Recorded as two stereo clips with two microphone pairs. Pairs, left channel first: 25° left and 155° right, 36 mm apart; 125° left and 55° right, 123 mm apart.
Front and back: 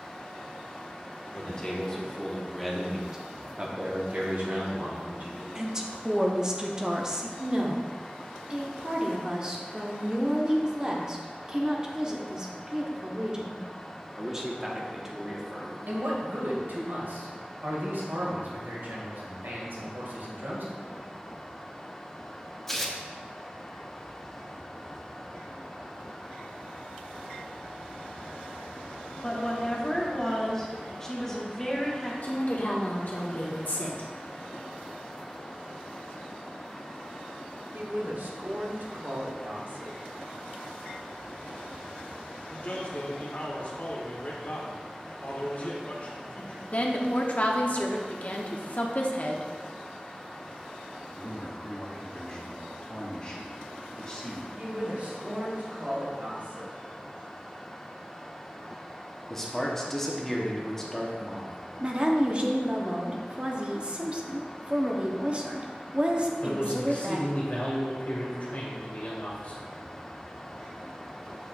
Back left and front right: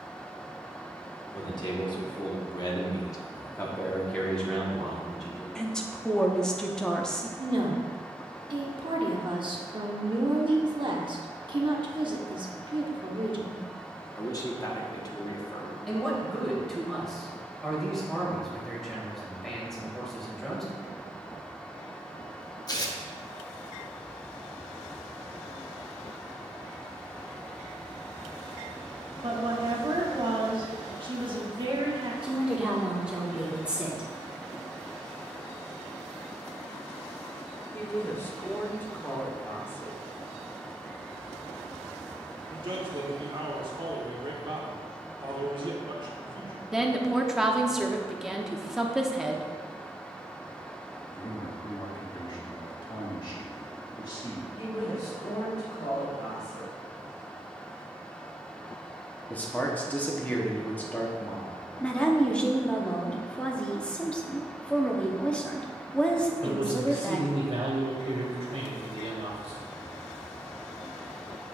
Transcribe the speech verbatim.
For the tables are full of bread and meat. Cupbearer carries round wine. And poor Mister Darcy. No. A party of us from New Orleans last came out to visit this beautiful region. I wish emphatically to reaffirm. And what good to us are these armies with their generals and bands and horses and drums? But whatever it was, she was a very happy. I wondered how long Johnny would sit. He would have scorned to call it gossip. The judge will be hours calling the great God, although as yet much. Then the poor traveling servant began to thump his head. He would have scorned to call it gossip. The sparks disappeared into its dark maw. Madame Eugène Lalande Foisy Simpson, formerly Moissart, was it was an exceedingly valuable period of training for the young officer.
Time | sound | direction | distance
1.3 | a man speaking | 80° left | 1.6 m
5.5 | a woman speaking | 165° right | 0.6 m
7.4 | a woman speaking | 95° right | 1.1 m
14.2 | a man speaking | 140° left | 1.1 m
15.9 | a man speaking | 150° right | 2 m
22.7 | tearing paper | 100° left | 0.8 m
29.2 | a woman speaking | 50° right | 1.3 m
32.2 | a woman speaking | 25° left | 1.5 m
37.7 | a woman speaking | 165° right | 1.1 m
42.5 | a man speaking | 15° right | 1.4 m
46.7 | a woman speaking | 30° left | 0.8 m
51.1 | a man speaking | 85° left | 1.9 m
54.6 | a woman speaking | 160° left | 3 m
59.3 | a man speaking | 80° left | 0.9 m
61.8 | a woman speaking | 160° right | 0.8 m
66.4 | a man speaking | 20° right | 2.0 m